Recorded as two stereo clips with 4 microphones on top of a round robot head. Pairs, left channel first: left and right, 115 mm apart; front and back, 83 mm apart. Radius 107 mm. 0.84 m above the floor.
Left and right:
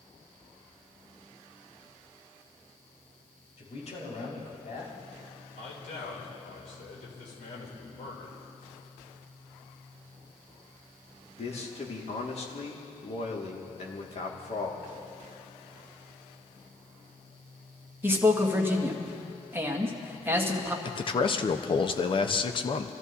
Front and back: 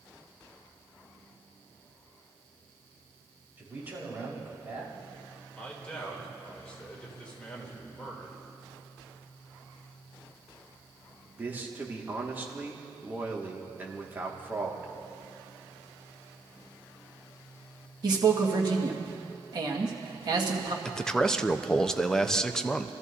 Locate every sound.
3.6 s a man speaking: 115° left, 6 m
5.6 s a man speaking: 75° left, 3 m
11.4 s a man speaking: 110° left, 2 m
18.0 s a man speaking: 160° right, 1.8 m
20.9 s a man speaking: 80° left, 0.8 m